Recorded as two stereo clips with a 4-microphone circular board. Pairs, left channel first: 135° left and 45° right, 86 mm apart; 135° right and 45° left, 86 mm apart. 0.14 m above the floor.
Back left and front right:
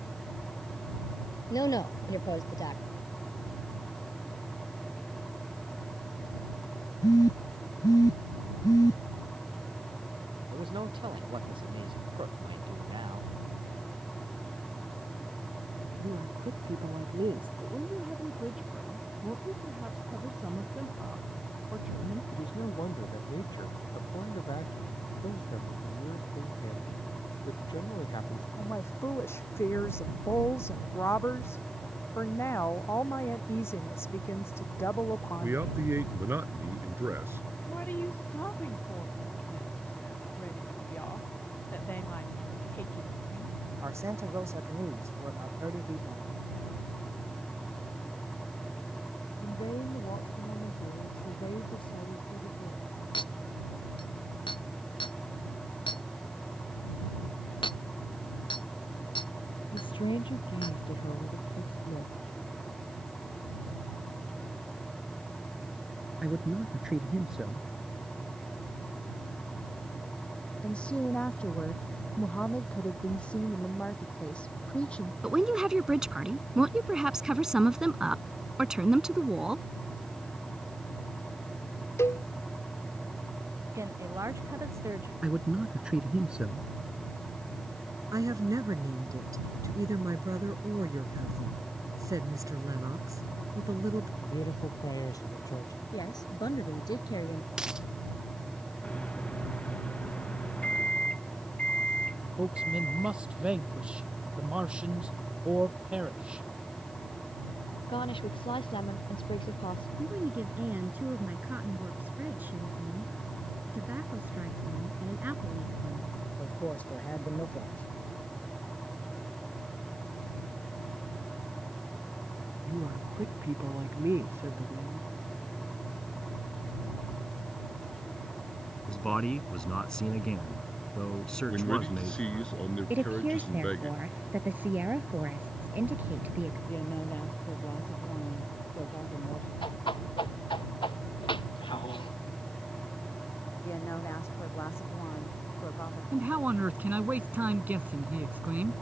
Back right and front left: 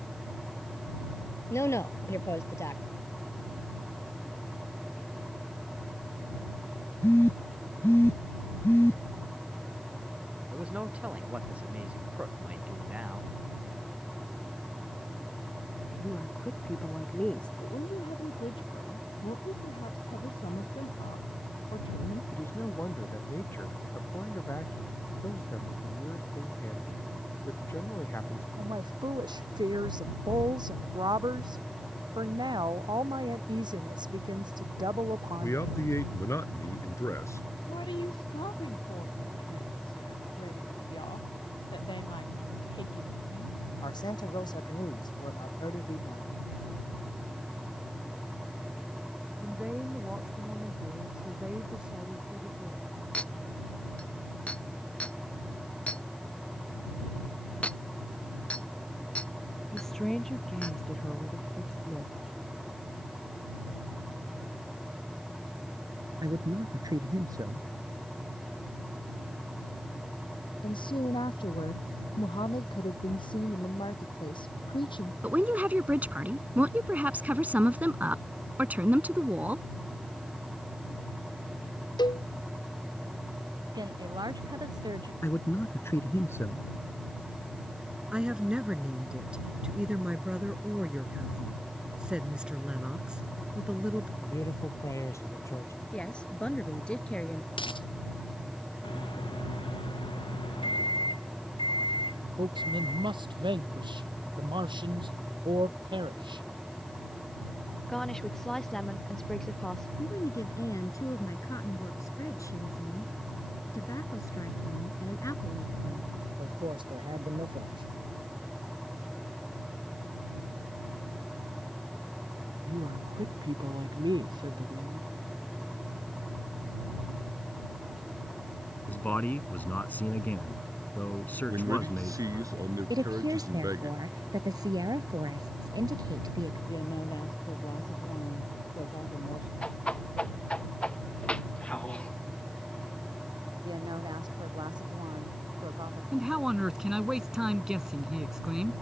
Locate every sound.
1.5 s a woman speaking: 170° left
7.0 s a phone buzzing: 165° left
10.5 s a man speaking: 30° right
16.0 s a woman speaking: 55° right
17.6 s a woman speaking: 130° right
22.3 s a man speaking: 165° left
28.6 s a woman speaking: 75° left
35.4 s a man speaking: 95° right
37.6 s a woman speaking: 160° right
43.8 s a man speaking: 105° right
49.4 s a woman speaking: 125° left
53.1 s a clink: 150° left
59.7 s a woman speaking: 140° left
66.2 s a man speaking: 35° left
70.6 s a woman speaking: 150° right
75.2 s a woman speaking: 20° left
82.0 s a cowbell: 165° right
83.7 s a woman speaking: 10° left
85.2 s a man speaking: 115° right
88.1 s a woman speaking: 30° right
94.2 s a man speaking: 175° left
95.9 s a woman speaking: 150° left
97.5 s a dropped coin: 125° right
98.8 s a microwave: 150° right
102.4 s a man speaking: 30° left
107.9 s a woman speaking: 140° left
110.0 s a woman speaking: 105° right
116.4 s a man speaking: 60° left
122.7 s a woman speaking: 15° left
128.9 s a man speaking: 160° right
131.5 s a man speaking: 60° left
132.9 s a woman speaking: 20° left
136.7 s a woman speaking: 160° right
139.6 s a whoosh: 150° left
143.6 s a woman speaking: 75° left
146.1 s a man speaking: 25° right